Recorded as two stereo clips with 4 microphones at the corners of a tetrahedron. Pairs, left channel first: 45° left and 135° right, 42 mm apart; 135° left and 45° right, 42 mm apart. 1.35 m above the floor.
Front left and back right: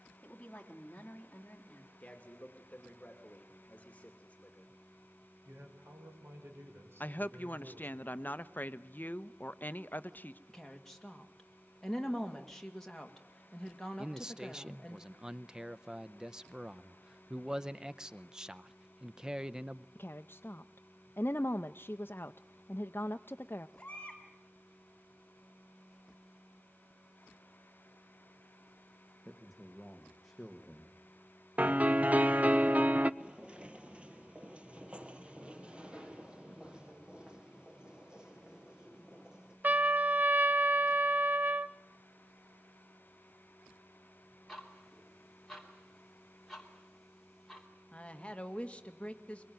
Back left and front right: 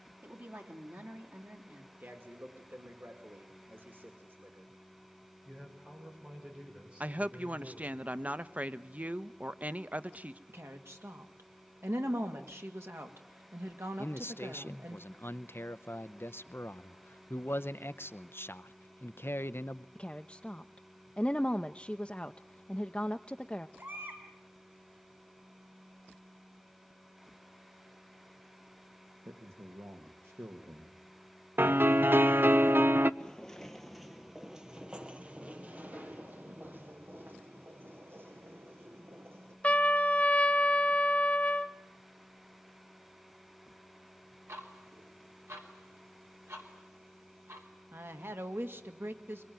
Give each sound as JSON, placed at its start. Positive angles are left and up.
{"t": 0.2, "sound": "a woman speaking", "azimuth_deg": -15, "distance_m": 2.5}
{"t": 2.0, "sound": "a man speaking", "azimuth_deg": -10, "distance_m": 2.5}
{"t": 5.5, "sound": "a man speaking", "azimuth_deg": -115, "distance_m": 5.5}
{"t": 7.0, "sound": "a woman speaking", "azimuth_deg": 5, "distance_m": 0.8}
{"t": 10.5, "sound": "a woman speaking", "azimuth_deg": -35, "distance_m": 2.5}
{"t": 14.0, "sound": "a man speaking", "azimuth_deg": 150, "distance_m": 0.7}
{"t": 19.9, "sound": "a woman speaking", "azimuth_deg": 70, "distance_m": 0.5}
{"t": 23.8, "sound": "a baby crying", "azimuth_deg": -20, "distance_m": 4.5}
{"t": 29.2, "sound": "a man speaking", "azimuth_deg": -40, "distance_m": 1.9}
{"t": 31.6, "sound": "a piano", "azimuth_deg": -80, "distance_m": 0.7}
{"t": 33.2, "sound": "footsteps", "azimuth_deg": -175, "distance_m": 1.5}
{"t": 39.6, "sound": "a trumpet", "azimuth_deg": -170, "distance_m": 0.8}
{"t": 44.5, "sound": "ticking", "azimuth_deg": -40, "distance_m": 3.0}
{"t": 47.9, "sound": "a woman speaking", "azimuth_deg": -15, "distance_m": 1.6}